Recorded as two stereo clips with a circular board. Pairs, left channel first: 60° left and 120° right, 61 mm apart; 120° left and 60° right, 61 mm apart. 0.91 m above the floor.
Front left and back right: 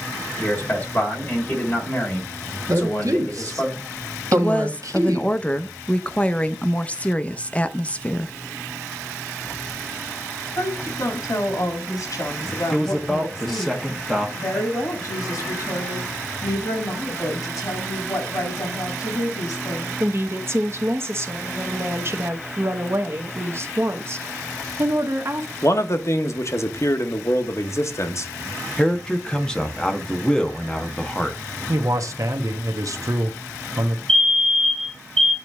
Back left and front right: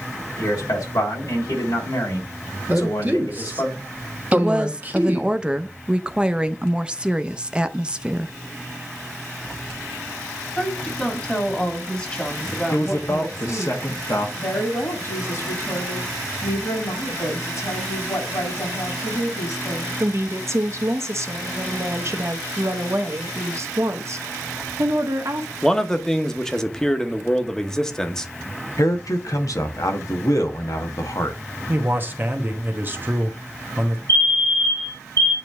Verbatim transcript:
Years passed by, and he did not marry. So one day his father... It was of an order requiring a more serious atmosphere. Why did you not tell all of his chums about it was what about the second stop. Very well, Jesus retorted. Neither am I going to tell you what right I have to do these things. Indeed, it seems necessary that a man should have run away at least once, in order after. One of the things which has appeared in the world of existence. Character comes up out of the will and out of the heart. He was standing, it is true, on the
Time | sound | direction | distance
0.4 | a man speaking | 115° left | 3 m
2.7 | a woman speaking | 115° right | 1.4 m
4.3 | a woman speaking | 5° left | 0.6 m
10.6 | a woman speaking | 55° left | 1.5 m
12.7 | a man speaking | 145° left | 1.3 m
14.4 | a woman speaking | 90° left | 5 m
20.0 | a woman speaking | 85° right | 1.1 m
25.6 | a man speaking | 40° left | 0.9 m
28.8 | a man speaking | 135° left | 1.1 m
31.7 | a man speaking | 110° right | 1.1 m
34.1 | a fire alarm | 130° left | 2 m